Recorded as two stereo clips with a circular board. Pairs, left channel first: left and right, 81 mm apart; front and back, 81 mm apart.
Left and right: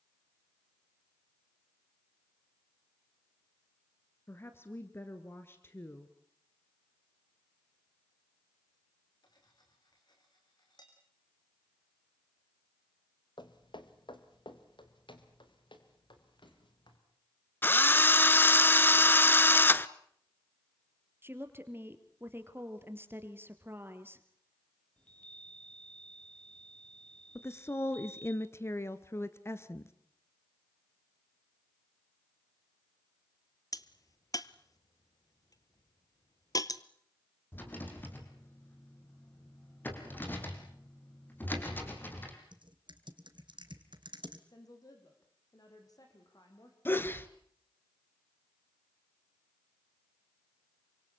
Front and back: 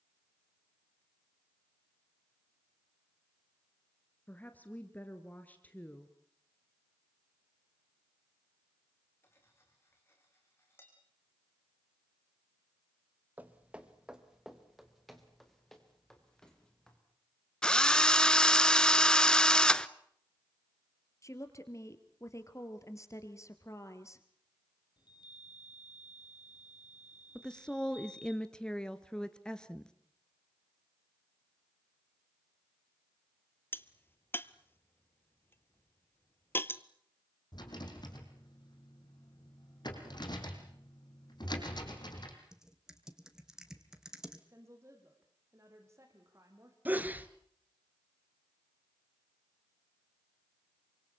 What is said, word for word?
Perhaps we'd better wash too. She looked at me with a cold and steady surprise. But the soul is immaterial through its essence. Denzel did look, and uttered a second cry more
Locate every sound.
4.3 s a woman speaking: 55° left, 1.6 m
9.2 s cutlery clinking: 60° left, 5 m
13.4 s footsteps: 110° left, 2.5 m; by 17.0 s 80° left, 5.5 m
17.6 s a drill: 65° left, 0.6 m
21.2 s a woman speaking: 35° right, 2.5 m
25.0 s a chime: 15° left, 4 m
27.4 s a woman speaking: 70° left, 1.2 m
33.7 s a crack: 60° left, 0.8 m
37.5 s a rattle: 25° left, 4.5 m
42.5 s typing on a keyboard: 95° right, 2.0 m
44.5 s a woman speaking: 125° left, 5 m
46.9 s a sneeze: 130° left, 1.6 m